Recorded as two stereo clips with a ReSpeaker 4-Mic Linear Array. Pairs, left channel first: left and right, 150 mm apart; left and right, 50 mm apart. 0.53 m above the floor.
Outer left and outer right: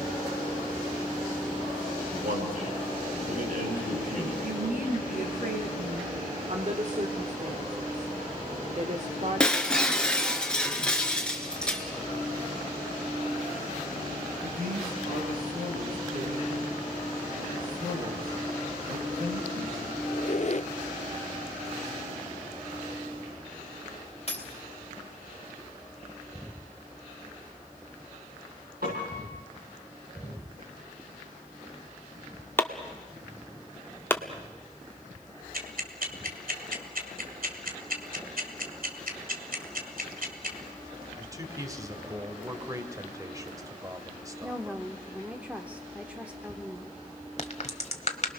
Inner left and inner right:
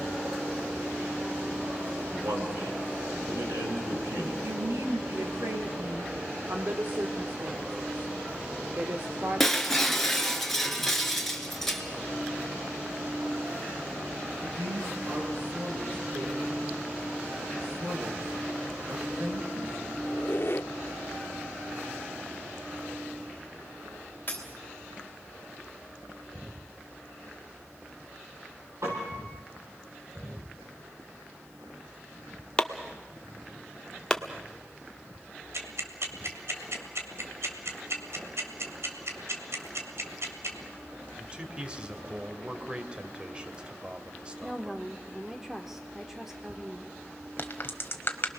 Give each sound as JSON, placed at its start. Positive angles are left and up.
{"t": 2.1, "sound": "a man speaking", "side_deg": -70, "distance_m": 7.5}
{"t": 4.4, "sound": "a woman speaking", "side_deg": -75, "distance_m": 3.0}
{"t": 6.5, "sound": "a woman speaking", "side_deg": -50, "distance_m": 1.3}
{"t": 9.4, "sound": "breaking glass", "side_deg": 5, "distance_m": 2.0}
{"t": 14.4, "sound": "a man speaking", "side_deg": -75, "distance_m": 8.0}
{"t": 20.0, "sound": "a squeak", "side_deg": 50, "distance_m": 0.6}
{"t": 24.3, "sound": "a dropped coin", "side_deg": 40, "distance_m": 3.0}
{"t": 28.8, "sound": "a piano", "side_deg": -90, "distance_m": 8.5}
{"t": 32.6, "sound": "chopping", "side_deg": 15, "distance_m": 1.3}
{"t": 35.5, "sound": "ticking", "side_deg": -70, "distance_m": 2.0}
{"t": 41.2, "sound": "a man speaking", "side_deg": -20, "distance_m": 2.0}
{"t": 44.4, "sound": "a woman speaking", "side_deg": -10, "distance_m": 1.3}
{"t": 47.4, "sound": "a crack", "side_deg": 50, "distance_m": 1.2}